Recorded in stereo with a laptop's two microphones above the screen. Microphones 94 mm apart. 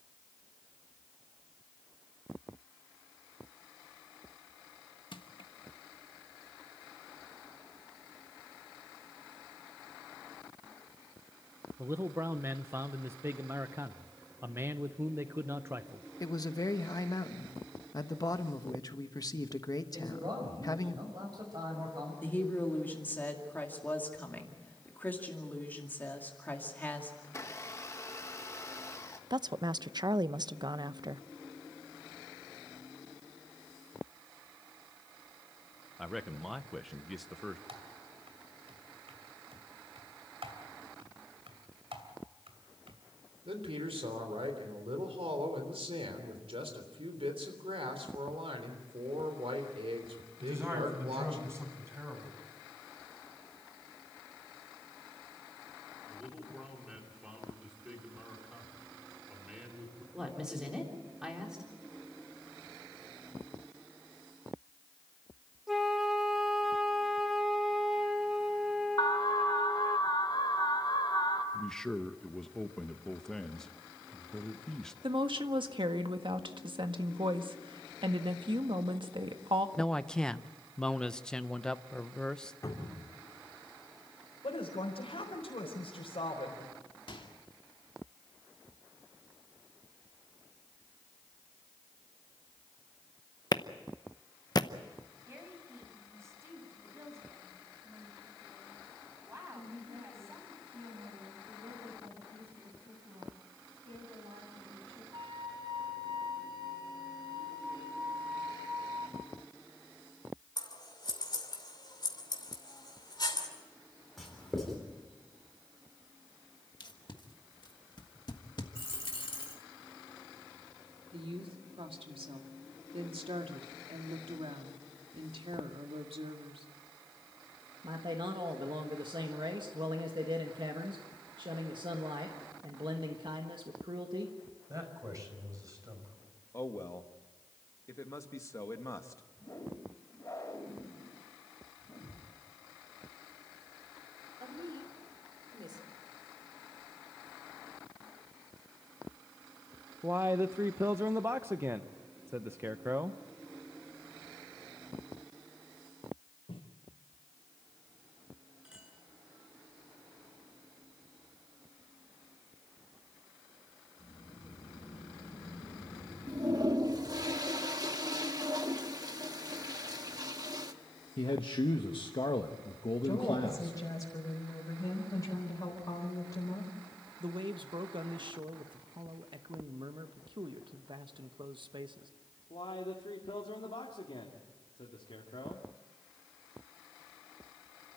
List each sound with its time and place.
5.1 s crushing: 60° left (ahead or behind), 1.1 m
11.8 s a man speaking: 25° right (ahead or behind), 0.7 m
16.2 s a man speaking: 40° left (ahead or behind), 1.4 m
19.9 s a man speaking: 45° right (ahead or behind), 6 m
22.2 s a woman speaking: 20° left (ahead or behind), 2.5 m
27.2 s a blender: 30° left (ahead or behind), 1.3 m
29.3 s a woman speaking: 50° right (ahead or behind), 0.6 m
36.0 s a man speaking: centre (ahead or behind), 0.7 m
37.7 s typing on a keyboard: 80° right, 2.5 m
43.5 s a man speaking: 80° right, 3.5 m
50.4 s a man speaking: 30° right (ahead or behind), 7 m
56.1 s a man speaking: 10° right (ahead or behind), 3.5 m
60.1 s a woman speaking: 5° right (ahead or behind), 3.5 m
65.7 s a flute: centre (ahead or behind), 1.2 m
69.0 s an alarm: 50° left (ahead or behind), 3 m
71.5 s a man speaking: 5° left (ahead or behind), 0.6 m
75.0 s a woman speaking: 60° right (ahead or behind), 1.6 m
79.8 s a man speaking: 10° left (ahead or behind), 0.6 m
82.6 s a cupboard door: 35° left (ahead or behind), 3.5 m
84.4 s a woman speaking: 85° left, 4 m
87.1 s a microwave: 60° left (ahead or behind), 2 m
93.5 s a clap: 45° left (ahead or behind), 0.8 m
95.3 s a woman speaking: 30° right (ahead or behind), 7.5 m
99.5 s a woman speaking: 85° right, 7.5 m
105.1 s a flute: 50° right (ahead or behind), 7.5 m
110.6 s scissors: 50° left (ahead or behind), 3 m
114.2 s writing: centre (ahead or behind), 4 m
116.8 s tape being pulled: 50° left (ahead or behind), 1.5 m
118.8 s a dropped coin: 75° left (ahead or behind), 2 m
121.1 s a woman speaking: 75° right (ahead or behind), 2 m
127.8 s a man speaking: 55° right (ahead or behind), 1.6 m
134.7 s a man speaking: 35° right (ahead or behind), 6 m
136.5 s a man speaking: 30° left (ahead or behind), 1.1 m
139.4 s a whoosh: 35° left (ahead or behind), 4 m
144.4 s a woman speaking: 50° right (ahead or behind), 3.5 m
150.0 s a man speaking: 25° right (ahead or behind), 0.6 m
156.5 s footsteps: 70° left (ahead or behind), 4 m
158.6 s a clink: 15° right (ahead or behind), 7.5 m
164.0 s a sliding door: 75° left (ahead or behind), 5.5 m
166.3 s a toilet flushing: 40° right (ahead or behind), 1.2 m
171.2 s a man speaking: 60° left (ahead or behind), 1.2 m
173.0 s a woman speaking: 35° left (ahead or behind), 4 m
177.2 s a man speaking: 55° right (ahead or behind), 1.2 m
182.5 s a man speaking: 75° left (ahead or behind), 2 m